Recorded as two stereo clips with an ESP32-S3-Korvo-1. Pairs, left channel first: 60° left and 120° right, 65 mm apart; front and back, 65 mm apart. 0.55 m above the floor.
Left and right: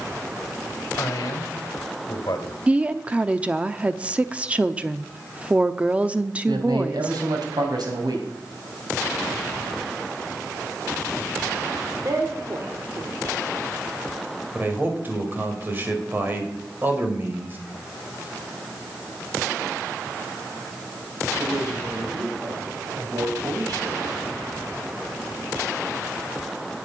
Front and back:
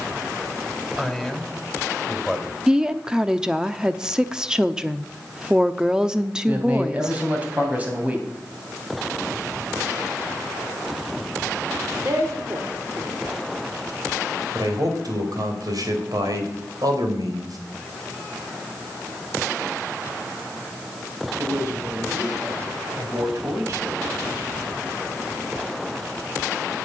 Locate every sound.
1.0 s a man speaking: 90° left, 3 m
2.7 s a woman speaking: 135° right, 0.6 m
6.5 s a man speaking: 115° right, 3 m
12.1 s a woman speaking: 145° right, 1.7 m
14.5 s a man speaking: straight behind, 3 m
21.4 s a man speaking: 140° right, 3 m